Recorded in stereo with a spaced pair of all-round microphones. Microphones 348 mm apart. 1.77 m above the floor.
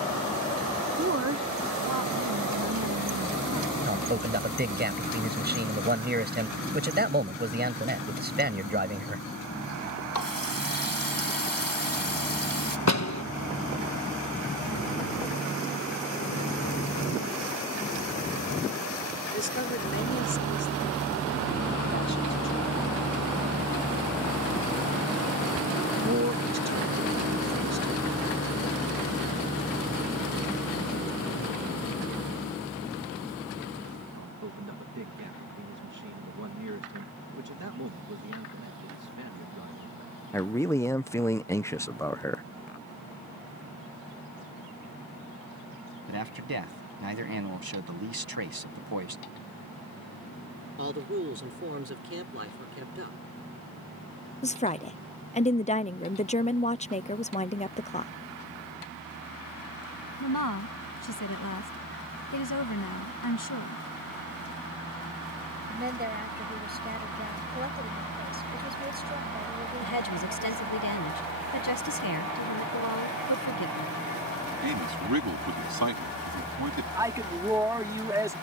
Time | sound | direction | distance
1.0 | a woman speaking | 30° right (ahead or behind) | ?
3.9 | a man speaking | 30° right (ahead or behind) | ?
10.1 | a running tap | 70° left (ahead or behind) | ?
12.9 | a door slam | 50° left (ahead or behind) | ?
19.3 | a woman speaking | 35° left (ahead or behind) | ?
25.9 | a man speaking | 45° right (ahead or behind) | ?
34.1 | a man speaking | 60° right (ahead or behind) | ?
40.3 | a man speaking | 10° left (ahead or behind) | ?
46.1 | a man speaking | 90° right | ?
50.8 | a man speaking | 40° right (ahead or behind) | ?
54.4 | a woman speaking | 20° left (ahead or behind) | ?
60.2 | a woman speaking | 65° left (ahead or behind) | ?
65.7 | a woman speaking | 25° right (ahead or behind) | ?
69.8 | a woman speaking | 70° left (ahead or behind) | ?
74.6 | a man speaking | 85° right | ?
77.0 | a man speaking | 10° right (ahead or behind) | ?